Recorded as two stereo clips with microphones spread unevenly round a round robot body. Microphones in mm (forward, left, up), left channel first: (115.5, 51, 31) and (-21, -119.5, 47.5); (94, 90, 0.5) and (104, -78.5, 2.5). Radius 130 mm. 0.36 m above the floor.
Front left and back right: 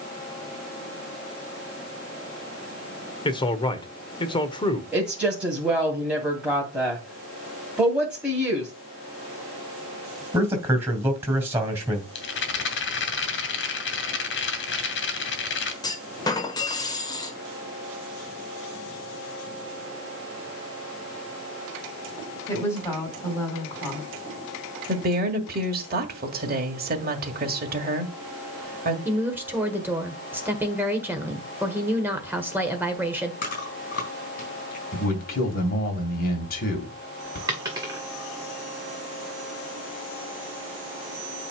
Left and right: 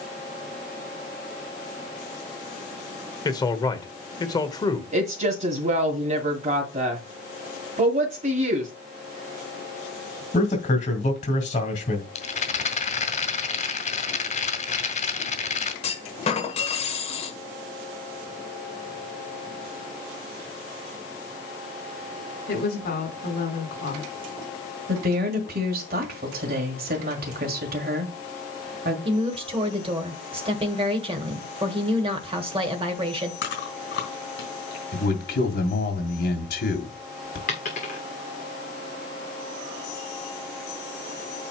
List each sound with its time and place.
3.2 s a man speaking: 65° left, 1.1 m
4.9 s a woman speaking: 45° right, 2 m
10.3 s a man speaking: 150° left, 2 m
12.2 s a rattle: 60° left, 1.8 m
15.8 s a clunk: 105° left, 1.3 m
22.5 s a woman speaking: 130° left, 3 m
24.9 s a woman speaking: 90° right, 1.7 m
29.1 s a woman speaking: 45° right, 1.3 m
33.4 s chewing: 105° left, 4.5 m
34.9 s a man speaking: 95° left, 2.5 m
37.5 s a dropped coin: 155° left, 1.6 m